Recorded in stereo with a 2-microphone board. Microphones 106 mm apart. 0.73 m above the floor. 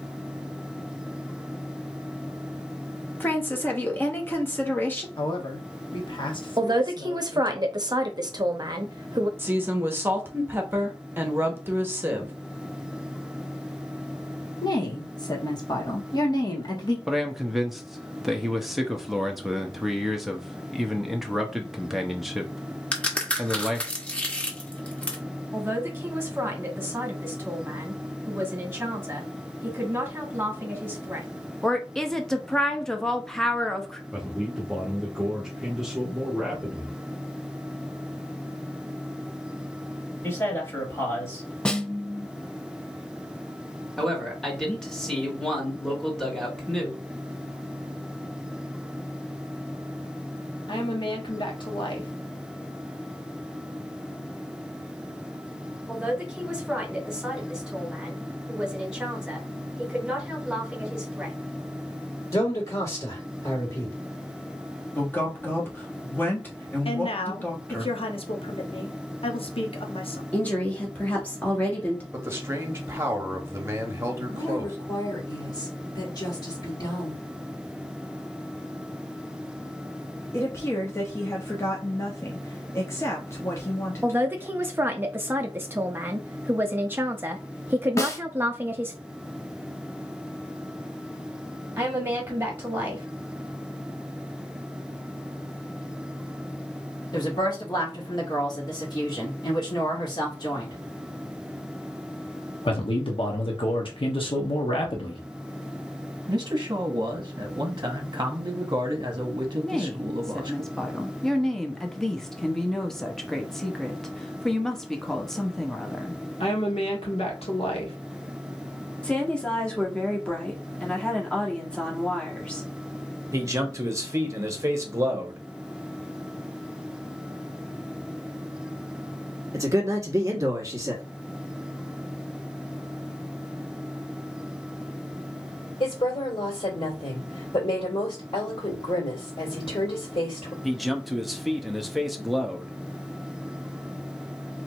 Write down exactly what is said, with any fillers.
Francis, have you any consideration? However, we passed... Although the king was frightened at the sight of this tall man, who would season with salt and pepper and rub through a sieve. Nay, said Masbile, your name at least... But I am convinced that he was sick of Florence within three years of even interrupted companionship, and the life... Although the king was frightened at the sight of this tall man, who was an enchanter, he could not help laughing at his threat. Or is it deprived of all power of... But leap the bottom of the gorge came to slope more rapidly. He said after a pause. However, I didn't see one local dugout canoe. I am a man come back to life. Although the king was frightened at the sight of this tall man, who was an enchanter, he could not help laughing at his threat. Dom de Costa, I repeat. Oh, Gob Gob went and, and walked now, the doctor. If your highness will permit me, I will speak of my son. Injury had perhaps already been... But the strange power of the man held her close. I require, Enos, that justice be done. It appeared that he had forgotten nothing, except what he wanted. Although the king was frightened at the sight of this tall man, who was an enchanter, he could not help laughing at his... I am a man come back to life. There was a burst of laughter from the girls at this effusion, in which Nora herself joined. By the lead, the bottom of the gorge began to slope more rapidly. Mister Shaw was, at one time, commonly regarded as a wit of the school of art. Said Miss Bidle, your name, at least, can be no such great secret, for you must be called something or other. I am a man come back to life. Sandy's eyes were very bright, and I had an audience on wires. He jumped to his feet, and his face glowed. It's a good night to be indoors, she said. His brother-in-law said nothing, but made a most eloquent grimace as he turned his face toward... He jumped to his feet, and his face glowed.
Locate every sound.
3.2 s a woman speaking: 20° left (ahead or behind), 1.1 m
5.2 s a man speaking: 50° left (ahead or behind), 1.1 m
6.6 s a man speaking: 40° right (ahead or behind), 0.8 m
9.4 s a woman speaking: 20° right (ahead or behind), 1.1 m
14.6 s a woman speaking: 40° left (ahead or behind), 1.4 m
17.1 s a man speaking: centre (ahead or behind), 0.7 m
22.9 s a crack: 10° left (ahead or behind), 1.2 m
25.5 s a man speaking: 20° right (ahead or behind), 1.5 m
31.6 s a woman speaking: 5° left (ahead or behind), 0.7 m
34.1 s a man speaking: 5° right (ahead or behind), 1.2 m
40.2 s a man speaking: 25° left (ahead or behind), 2.0 m
41.6 s a snare drum: 10° left (ahead or behind), 0.5 m
44.0 s a man speaking: 5° left (ahead or behind), 1.6 m
50.7 s a woman speaking: 50° left (ahead or behind), 1.3 m
55.9 s a man speaking: 10° right (ahead or behind), 2.5 m
62.3 s a man speaking: 30° left (ahead or behind), 3 m
65.0 s a man speaking: 20° left (ahead or behind), 1.4 m
66.8 s a woman speaking: 60° left (ahead or behind), 0.9 m
70.3 s a woman speaking: 15° left (ahead or behind), 1.2 m
72.1 s a man speaking: 25° right (ahead or behind), 1.2 m
74.3 s a woman speaking: 40° left (ahead or behind), 3 m
80.3 s a woman speaking: 25° left (ahead or behind), 0.9 m
84.0 s a man speaking: 20° right (ahead or behind), 0.5 m
88.0 s a snare drum: 30° left (ahead or behind), 0.8 m
91.8 s a woman speaking: 20° right (ahead or behind), 1.4 m
97.1 s a woman speaking: 40° left (ahead or behind), 2 m
102.7 s a man speaking: 55° left (ahead or behind), 1.1 m
106.3 s a man speaking: 40° right (ahead or behind), 1.1 m
109.6 s a woman speaking: 5° left (ahead or behind), 0.8 m
116.4 s a woman speaking: 65° left (ahead or behind), 1.4 m
119.0 s a woman speaking: 10° left (ahead or behind), 1.4 m
123.3 s a man speaking: 30° right (ahead or behind), 1.0 m
129.5 s a man speaking: 30° right (ahead or behind), 1.4 m
135.8 s a woman speaking: 50° left (ahead or behind), 2 m
140.6 s a man speaking: centre (ahead or behind), 0.7 m